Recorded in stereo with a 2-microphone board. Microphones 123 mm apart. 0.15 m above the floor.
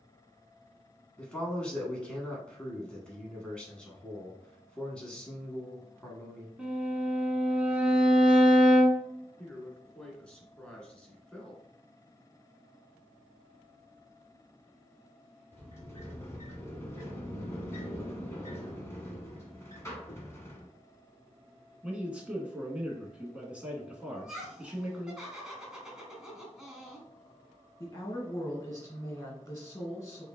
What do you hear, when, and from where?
1.2 s a man speaking: 10° left (ahead or behind), 1.1 m
6.6 s a violin: 5° right (ahead or behind), 1.0 m
9.4 s a man speaking: 10° left (ahead or behind), 1.3 m
15.5 s a sliding door: 20° left (ahead or behind), 1.1 m
21.8 s a man speaking: 10° right (ahead or behind), 1.2 m
24.1 s laughter: 5° right (ahead or behind), 1.3 m
27.8 s a woman speaking: 25° left (ahead or behind), 1.6 m